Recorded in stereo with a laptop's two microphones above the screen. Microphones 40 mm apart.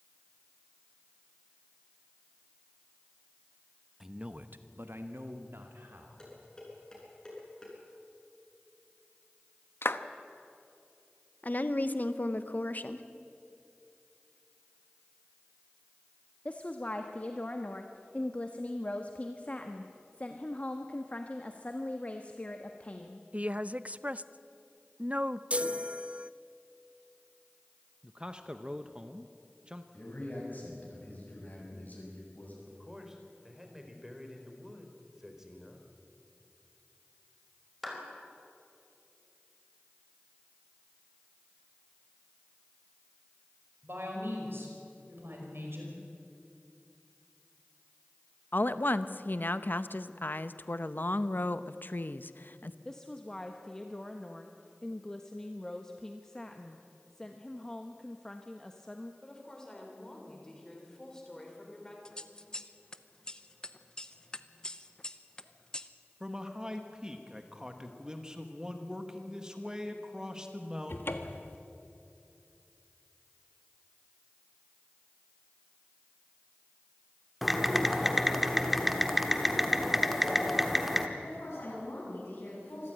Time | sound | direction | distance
4.0 | a man speaking | 10° right (ahead or behind) | 0.9 m
6.2 | dishes clattering | 20° left (ahead or behind) | 8 m
9.8 | a clap | 70° left (ahead or behind) | 0.8 m
11.4 | a woman speaking | 45° left (ahead or behind) | 1.0 m
16.4 | a woman speaking | 35° left (ahead or behind) | 1.3 m
23.3 | a woman speaking | 35° right (ahead or behind) | 0.5 m
25.5 | a chime | 30° right (ahead or behind) | 0.6 m
28.0 | a man speaking | 25° right (ahead or behind) | 0.6 m
29.9 | a man speaking | 45° left (ahead or behind) | 7.5 m
32.7 | a man speaking | 10° right (ahead or behind) | 4 m
37.8 | a clap | 5° right (ahead or behind) | 5 m
43.8 | a woman speaking | 75° right (ahead or behind) | 5.5 m
48.5 | a woman speaking | 55° left (ahead or behind) | 0.7 m
52.9 | a woman speaking | 15° left (ahead or behind) | 1.4 m
59.2 | a woman speaking | 15° left (ahead or behind) | 3.5 m
62.0 | scissors | 20° left (ahead or behind) | 0.8 m
66.2 | a man speaking | 20° right (ahead or behind) | 1.2 m
70.9 | a cupboard door | 65° left (ahead or behind) | 1.5 m
77.4 | typing on a keyboard | centre (ahead or behind) | 1.1 m
81.2 | a woman speaking | 85° left | 8.5 m